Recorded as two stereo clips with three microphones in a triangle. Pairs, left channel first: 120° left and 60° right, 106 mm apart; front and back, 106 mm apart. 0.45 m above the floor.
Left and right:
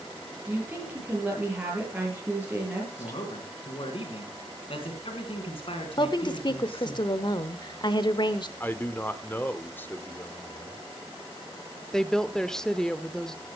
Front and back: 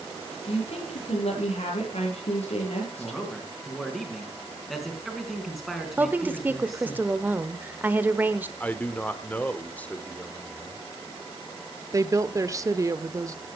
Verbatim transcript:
Do you think you can let me have it by Tuesday next? Moreover, you are leaving, as if everything conspired to Hoping make to speak with Crystal alone, I had arranged. I do not know, said the young man. They built their city over those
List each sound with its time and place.
0.5 s a woman speaking: 15° left, 7.5 m
3.0 s a man speaking: 90° left, 5 m
6.0 s a woman speaking: 115° left, 1.1 m
8.6 s a man speaking: 65° left, 1.1 m
11.9 s a woman speaking: 160° right, 0.8 m